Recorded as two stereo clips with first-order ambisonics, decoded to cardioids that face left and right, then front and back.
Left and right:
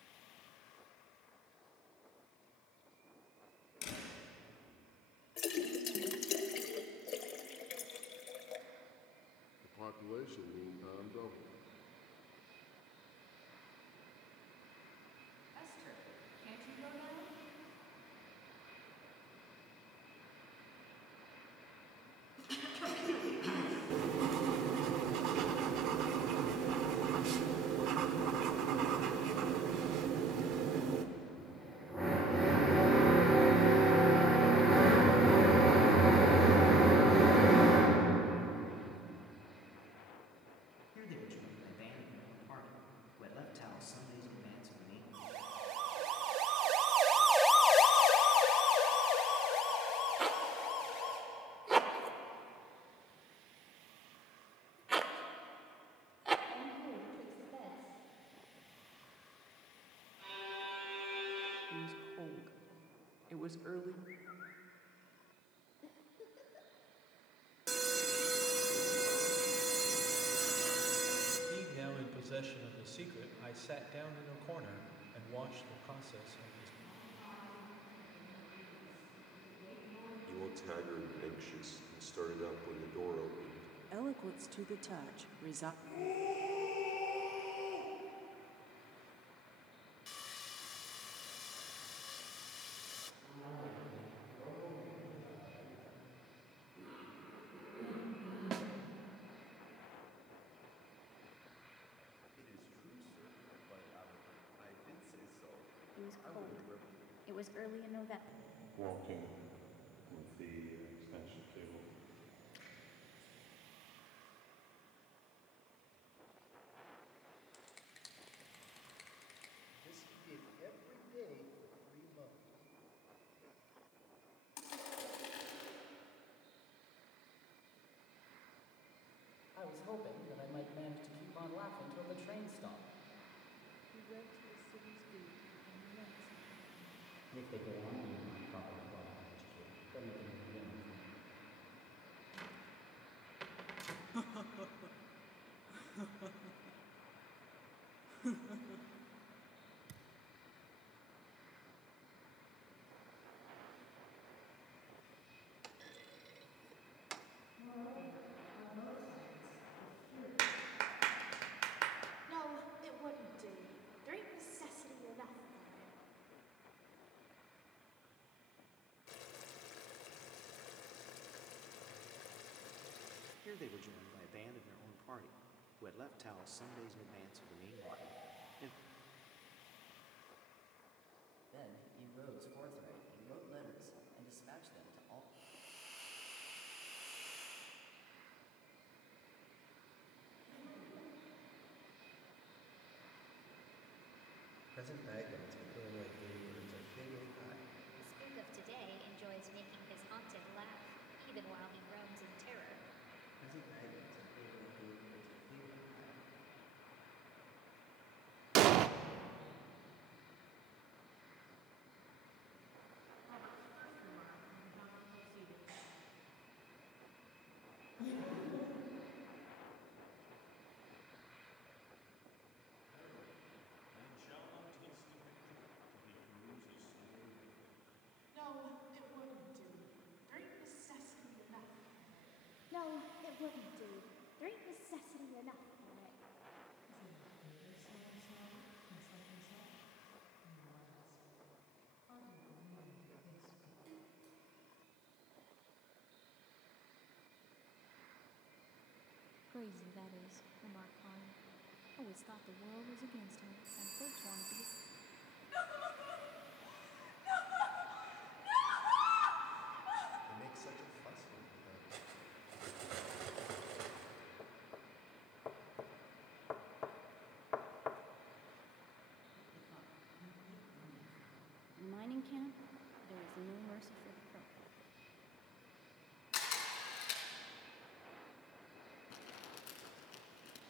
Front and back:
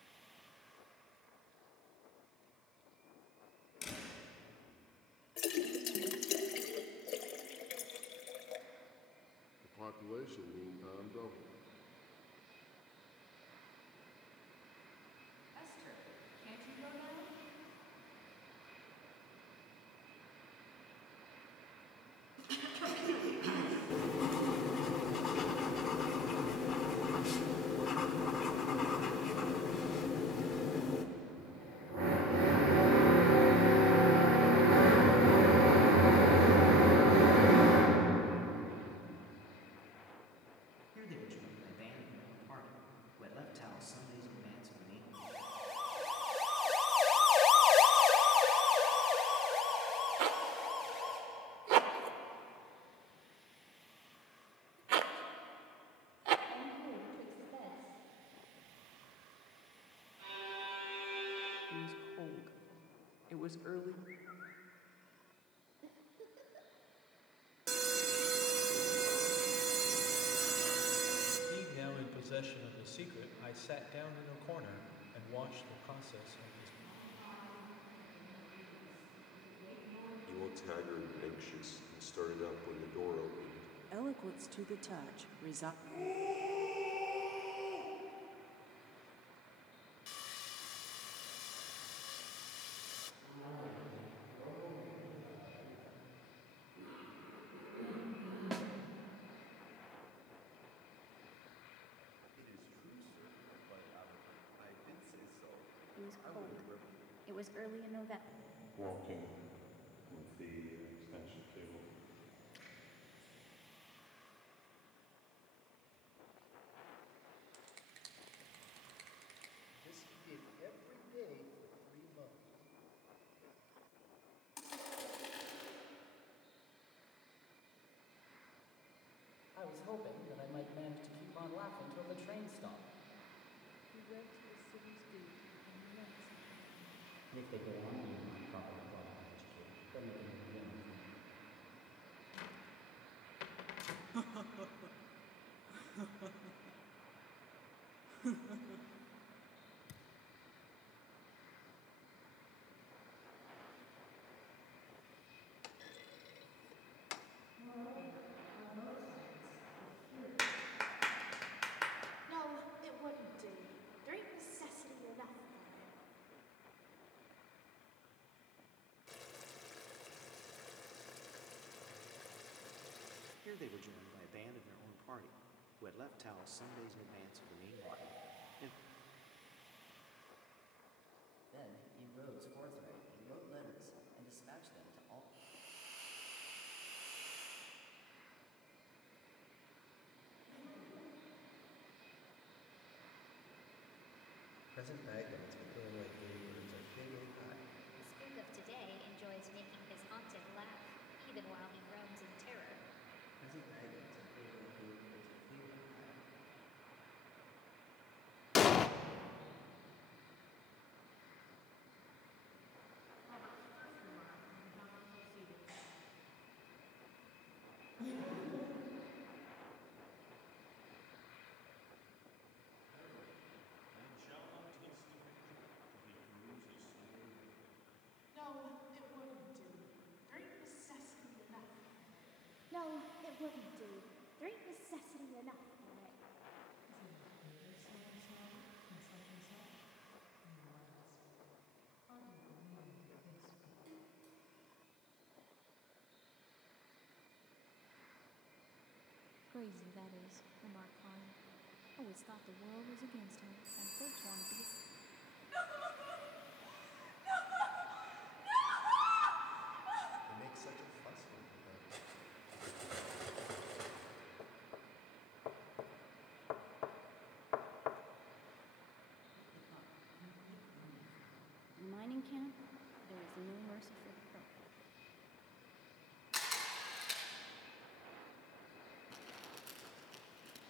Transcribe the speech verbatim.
Population, meantime, doubled. Esther, can't you go now? It was early. Being now in possession of the secret, I sat down in a corner and watched the process of his You looked haggard and anxious and started up when the door opened. Eloquence to the touch, resounding. It was early in November. Walking with the extension cable. This he did every day for three months. I was hoping that I might manage to keep on laughing till the train stopped. He read to the city's gate. If they go on being properly thought out and educated, they'll make it a win. No, it wouldn't do. There ain't necessity enough. Here they were joined by a band of their own party, who had left Taos some days in advance of the main party. And then he rose forthright and wrote letters and dispatched them to all. Present magnets with illinois gatewards are big and high. The spook of today enjoys making his haunted laugh, even while he groans in terror. Present magnets of illinois gatewards are big and high. No, it wouldn't do. There ain't necessity enough for it. Crazy, that is, remarked Klein. Always thought the world was against him, and folks wanted to get... They make such a fuss with it. Mining camp, there is no mercy for the crook.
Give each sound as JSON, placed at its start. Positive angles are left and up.
{"t": 3.8, "sound": "a door slam", "azimuth_deg": 65, "distance_m": 5.0}
{"t": 5.4, "sound": "a splash", "azimuth_deg": 45, "distance_m": 1.3}
{"t": 9.6, "sound": "a man speaking", "azimuth_deg": 80, "distance_m": 1.1}
{"t": 15.6, "sound": "a woman speaking", "azimuth_deg": -125, "distance_m": 5.0}
{"t": 22.4, "sound": "throat clearing", "azimuth_deg": 180, "distance_m": 2.5}
{"t": 23.9, "sound": "writing", "azimuth_deg": -65, "distance_m": 1.4}
{"t": 31.4, "sound": "a drill", "azimuth_deg": 170, "distance_m": 8.5}
{"t": 41.0, "sound": "a man speaking", "azimuth_deg": 100, "distance_m": 4.5}
{"t": 45.1, "sound": "a siren", "azimuth_deg": -95, "distance_m": 3.0}
{"t": 50.2, "sound": "a zipper", "azimuth_deg": -170, "distance_m": 0.9}
{"t": 56.5, "sound": "a woman speaking", "azimuth_deg": -160, "distance_m": 2.5}
{"t": 60.2, "sound": "a violin", "azimuth_deg": -170, "distance_m": 7.0}
{"t": 61.7, "sound": "a woman speaking", "azimuth_deg": -15, "distance_m": 1.2}
{"t": 64.0, "sound": "a bird", "azimuth_deg": 60, "distance_m": 1.5}
{"t": 65.8, "sound": "a giggle", "azimuth_deg": 145, "distance_m": 2.0}
{"t": 67.7, "sound": "an alarm", "azimuth_deg": -155, "distance_m": 1.3}
{"t": 71.5, "sound": "a man speaking", "azimuth_deg": -15, "distance_m": 1.8}
{"t": 76.8, "sound": "a woman speaking", "azimuth_deg": 165, "distance_m": 5.0}
{"t": 80.3, "sound": "a man speaking", "azimuth_deg": -30, "distance_m": 1.9}
{"t": 83.9, "sound": "a woman speaking", "azimuth_deg": -140, "distance_m": 0.8}
{"t": 85.8, "sound": "a scream", "azimuth_deg": 90, "distance_m": 9.5}
{"t": 90.1, "sound": "sawing", "azimuth_deg": 30, "distance_m": 0.5}
{"t": 93.2, "sound": "a cough", "azimuth_deg": -175, "distance_m": 9.5}
{"t": 98.5, "sound": "a snare drum", "azimuth_deg": -120, "distance_m": 1.2}
{"t": 102.4, "sound": "a man speaking", "azimuth_deg": 175, "distance_m": 2.5}
{"t": 106.0, "sound": "a woman speaking", "azimuth_deg": 110, "distance_m": 1.2}
{"t": 108.3, "sound": "footsteps", "azimuth_deg": -100, "distance_m": 3.0}
{"t": 112.5, "sound": "a finger snap", "azimuth_deg": 75, "distance_m": 8.0}
{"t": 117.5, "sound": "a finger snap", "azimuth_deg": 155, "distance_m": 1.5}
{"t": 119.7, "sound": "a man speaking", "azimuth_deg": 35, "distance_m": 2.0}
{"t": 124.6, "sound": "crushing", "azimuth_deg": 75, "distance_m": 4.5}
{"t": 129.5, "sound": "a man speaking", "azimuth_deg": 45, "distance_m": 2.5}
{"t": 133.9, "sound": "a woman speaking", "azimuth_deg": -25, "distance_m": 1.6}
{"t": 137.3, "sound": "a man speaking", "azimuth_deg": 170, "distance_m": 2.5}
{"t": 142.3, "sound": "a cupboard door", "azimuth_deg": -15, "distance_m": 1.2}
{"t": 144.1, "sound": "laughter", "azimuth_deg": 175, "distance_m": 0.7}
{"t": 149.9, "sound": "a thud", "azimuth_deg": -45, "distance_m": 1.2}
{"t": 155.6, "sound": "a clunk", "azimuth_deg": -25, "distance_m": 0.6}
{"t": 157.6, "sound": "a woman speaking", "azimuth_deg": 100, "distance_m": 6.5}
{"t": 160.4, "sound": "a clap", "azimuth_deg": -95, "distance_m": 1.1}
{"t": 162.3, "sound": "a woman speaking", "azimuth_deg": -150, "distance_m": 2.5}
{"t": 169.1, "sound": "boiling", "azimuth_deg": 80, "distance_m": 1.0}
{"t": 173.4, "sound": "a man speaking", "azimuth_deg": -150, "distance_m": 1.0}
{"t": 177.7, "sound": "a giggle", "azimuth_deg": 155, "distance_m": 9.0}
{"t": 181.5, "sound": "a man speaking", "azimuth_deg": -125, "distance_m": 3.0}
{"t": 185.3, "sound": "a hiss", "azimuth_deg": 170, "distance_m": 7.0}
{"t": 190.5, "sound": "laughter", "azimuth_deg": -95, "distance_m": 3.0}
{"t": 194.7, "sound": "a man speaking", "azimuth_deg": -10, "distance_m": 2.0}
{"t": 198.0, "sound": "a woman speaking", "azimuth_deg": -60, "distance_m": 1.7}
{"t": 203.4, "sound": "a man speaking", "azimuth_deg": 105, "distance_m": 5.5}
{"t": 208.6, "sound": "an explosion", "azimuth_deg": -60, "distance_m": 0.5}
{"t": 213.3, "sound": "a woman speaking", "azimuth_deg": -105, "distance_m": 6.5}
{"t": 215.7, "sound": "tearing paper", "azimuth_deg": -110, "distance_m": 7.5}
{"t": 218.0, "sound": "laughter", "azimuth_deg": 75, "distance_m": 8.0}
{"t": 222.9, "sound": "a man speaking", "azimuth_deg": 125, "distance_m": 4.0}
{"t": 228.3, "sound": "a woman speaking", "azimuth_deg": -75, "distance_m": 4.0}
{"t": 232.7, "sound": "a woman speaking", "azimuth_deg": 105, "distance_m": 1.0}
{"t": 236.9, "sound": "a woman speaking", "azimuth_deg": 40, "distance_m": 2.5}
{"t": 243.8, "sound": "a splash", "azimuth_deg": -145, "distance_m": 4.0}
{"t": 249.5, "sound": "a woman speaking", "azimuth_deg": -170, "distance_m": 0.6}
{"t": 253.6, "sound": "a phone ringing", "azimuth_deg": -160, "distance_m": 7.5}
{"t": 255.5, "sound": "a scream", "azimuth_deg": 105, "distance_m": 0.9}
{"t": 260.3, "sound": "a man speaking", "azimuth_deg": 40, "distance_m": 2.5}
{"t": 261.9, "sound": "cutlery clinking", "azimuth_deg": -120, "distance_m": 2.0}
{"t": 264.4, "sound": "knocking", "azimuth_deg": 30, "distance_m": 0.5}
{"t": 269.4, "sound": "a man speaking", "azimuth_deg": 180, "distance_m": 4.0}
{"t": 271.8, "sound": "a woman speaking", "azimuth_deg": -125, "distance_m": 0.7}
{"t": 276.3, "sound": "a camera shutter", "azimuth_deg": 95, "distance_m": 3.5}
{"t": 279.1, "sound": "crumpling", "azimuth_deg": 110, "distance_m": 2.5}